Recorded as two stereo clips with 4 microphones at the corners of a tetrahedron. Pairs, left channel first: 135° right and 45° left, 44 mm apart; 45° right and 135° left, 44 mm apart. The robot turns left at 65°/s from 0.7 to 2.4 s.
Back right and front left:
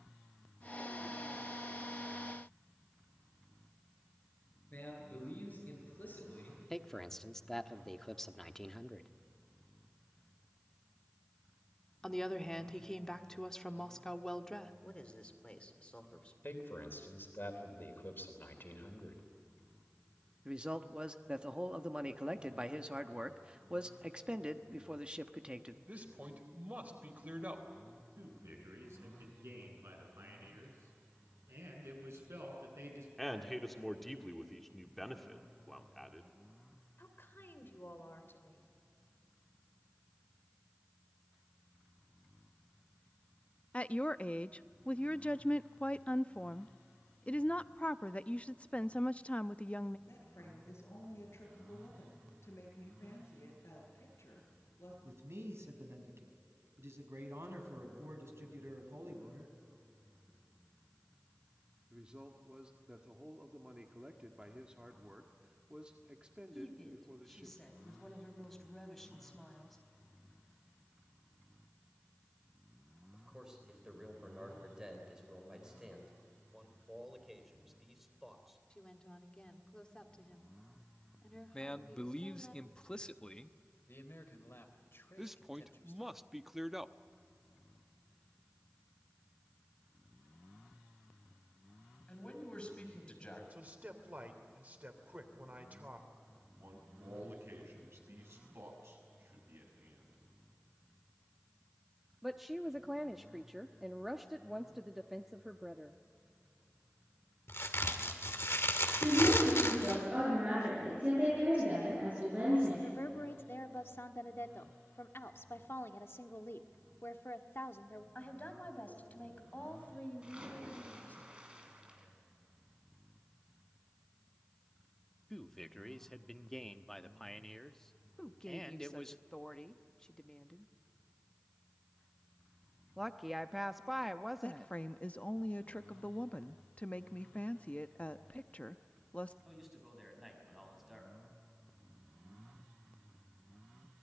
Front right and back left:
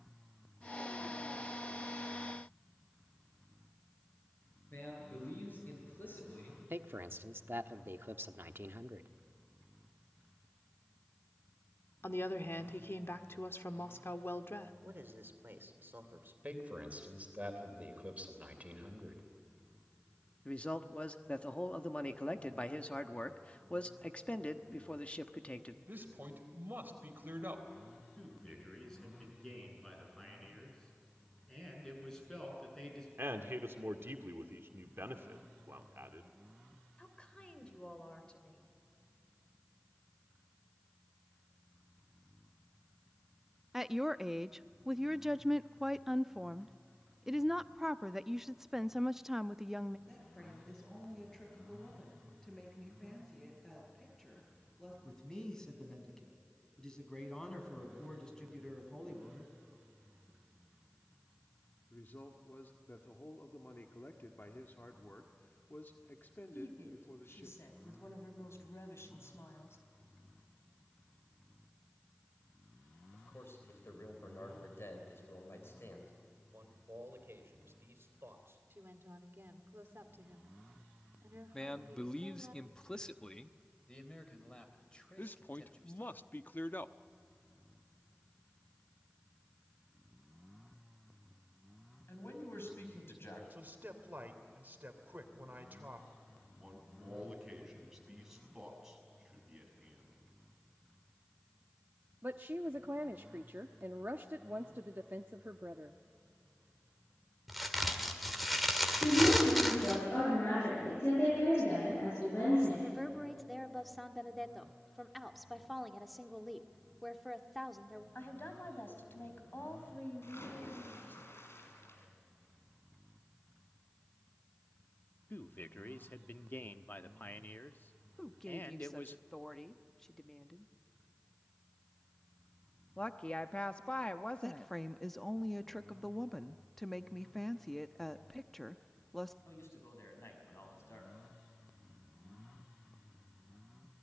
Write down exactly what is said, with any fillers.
Take, for instance, that of the eclipse of nineteen hundred. On the other hand, he came back to us from Moscow well-dressed. What is this place? Sulphur. Take, for instance, that of the eclipse of nineteen hundred. The result was that the whole of the money collected by his hard work was expended before the ship could take to... This point must be cleared up. Two victories have been gained by the pioneers, and it was felt that they... Dis- and hate us more deeply with each new benefit, Blount added. How kind you all are to me. At your age, with your judgment quite unformed, it is not proper that you should spend so much time with a young man. That frame is only a trick of the woman to make me fancy it as a picture. Left with me, said the mendicant. It is a great honor for a poor distributor of holy water. The result was that the whole of the money collected by his hard work was expended he did, before the she ship. She said with one of her most ravishing smiles. Of course, if the real Bernard were dead, this world might stand. On all occasions, these thoughts. She went on again, close up to him. And her man believes so implicitly. The American laughed. This point must be cleared up. And when you were speaking to Jack, so step light and step quick when I talk. On all occasions, these thoughts should be at hand. But she was a clannish creature, and rushed at once to the defense of her brother. It reverberates there above San Benedetto, from Alps by falling at a single leap, where for a thousand there... I have done my best to make all three really... Two victories had been gained by the pioneers. Who gave and you it such was... authority? She demanded. Lucky I passed by, wasn't that it? That frame is only a trick of the woman to make me fancy it a picture, lest... I used to go there at night when all was dark.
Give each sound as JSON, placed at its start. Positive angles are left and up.
{"t": 4.7, "sound": "a man speaking", "azimuth_deg": -85, "distance_m": 10.0}
{"t": 6.7, "sound": "a man speaking", "azimuth_deg": 145, "distance_m": 1.0}
{"t": 12.0, "sound": "a woman speaking", "azimuth_deg": -60, "distance_m": 1.3}
{"t": 14.8, "sound": "a man speaking", "azimuth_deg": 160, "distance_m": 2.5}
{"t": 16.4, "sound": "a man speaking", "azimuth_deg": -170, "distance_m": 3.5}
{"t": 20.4, "sound": "a man speaking", "azimuth_deg": -5, "distance_m": 1.2}
{"t": 25.9, "sound": "a man speaking", "azimuth_deg": 95, "distance_m": 3.5}
{"t": 28.2, "sound": "a man speaking", "azimuth_deg": 35, "distance_m": 7.0}
{"t": 33.2, "sound": "a man speaking", "azimuth_deg": 135, "distance_m": 1.8}
{"t": 37.0, "sound": "a woman speaking", "azimuth_deg": -110, "distance_m": 3.0}
{"t": 43.7, "sound": "a woman speaking", "azimuth_deg": -150, "distance_m": 0.5}
{"t": 50.1, "sound": "a woman speaking", "azimuth_deg": -120, "distance_m": 9.5}
{"t": 55.0, "sound": "a man speaking", "azimuth_deg": 30, "distance_m": 4.5}
{"t": 61.9, "sound": "a man speaking", "azimuth_deg": -20, "distance_m": 1.6}
{"t": 66.5, "sound": "a woman speaking", "azimuth_deg": -50, "distance_m": 4.0}
{"t": 73.1, "sound": "a man speaking", "azimuth_deg": -30, "distance_m": 3.5}
{"t": 76.5, "sound": "a man speaking", "azimuth_deg": 130, "distance_m": 3.0}
{"t": 78.7, "sound": "a woman speaking", "azimuth_deg": 155, "distance_m": 2.5}
{"t": 81.5, "sound": "a man speaking", "azimuth_deg": -90, "distance_m": 0.9}
{"t": 83.9, "sound": "a man speaking", "azimuth_deg": -110, "distance_m": 3.0}
{"t": 85.2, "sound": "a man speaking", "azimuth_deg": -35, "distance_m": 0.7}
{"t": 92.1, "sound": "a man speaking", "azimuth_deg": -70, "distance_m": 5.5}
{"t": 93.5, "sound": "a man speaking", "azimuth_deg": 95, "distance_m": 3.0}
{"t": 96.6, "sound": "a man speaking", "azimuth_deg": 55, "distance_m": 6.5}
{"t": 102.2, "sound": "a woman speaking", "azimuth_deg": 125, "distance_m": 0.8}
{"t": 107.5, "sound": "a crack", "azimuth_deg": -135, "distance_m": 2.0}
{"t": 109.0, "sound": "a woman speaking", "azimuth_deg": -15, "distance_m": 10.0}
{"t": 112.8, "sound": "a woman speaking", "azimuth_deg": -135, "distance_m": 1.5}
{"t": 118.2, "sound": "a woman speaking", "azimuth_deg": -85, "distance_m": 3.5}
{"t": 120.2, "sound": "a splash", "azimuth_deg": -25, "distance_m": 3.5}
{"t": 125.3, "sound": "a man speaking", "azimuth_deg": -60, "distance_m": 0.9}
{"t": 128.2, "sound": "a woman speaking", "azimuth_deg": -100, "distance_m": 0.9}
{"t": 133.0, "sound": "a woman speaking", "azimuth_deg": -40, "distance_m": 0.6}
{"t": 134.4, "sound": "a woman speaking", "azimuth_deg": -120, "distance_m": 0.5}
{"t": 139.4, "sound": "a man speaking", "azimuth_deg": -40, "distance_m": 6.0}